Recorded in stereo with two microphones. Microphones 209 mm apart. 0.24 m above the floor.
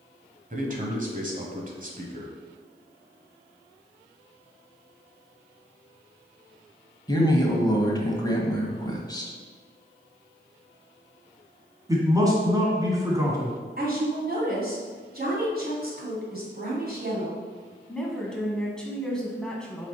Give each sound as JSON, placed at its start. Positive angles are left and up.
{"t": 0.5, "sound": "a man speaking", "side_deg": -40, "distance_m": 1.3}
{"t": 7.1, "sound": "a man speaking", "side_deg": 20, "distance_m": 1.2}
{"t": 11.9, "sound": "a man speaking", "side_deg": -15, "distance_m": 2.0}
{"t": 13.8, "sound": "a woman speaking", "side_deg": -50, "distance_m": 2.0}
{"t": 17.9, "sound": "a woman speaking", "side_deg": 5, "distance_m": 1.7}